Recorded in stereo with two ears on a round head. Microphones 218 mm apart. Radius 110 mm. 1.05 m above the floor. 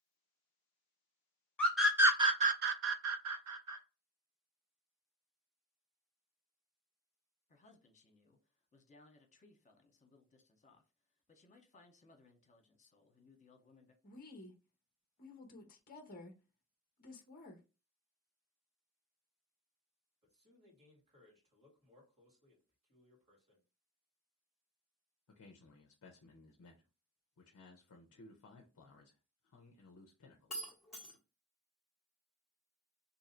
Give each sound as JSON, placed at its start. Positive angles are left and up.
{"t": 1.6, "sound": "a scream", "side_deg": 5, "distance_m": 0.8}
{"t": 7.5, "sound": "a man speaking", "side_deg": 30, "distance_m": 0.8}
{"t": 14.0, "sound": "a woman speaking", "side_deg": 35, "distance_m": 0.8}
{"t": 20.2, "sound": "a man speaking", "side_deg": -25, "distance_m": 1.9}
{"t": 25.3, "sound": "a man speaking", "side_deg": 60, "distance_m": 0.6}
{"t": 30.5, "sound": "breaking glass", "side_deg": 5, "distance_m": 1.2}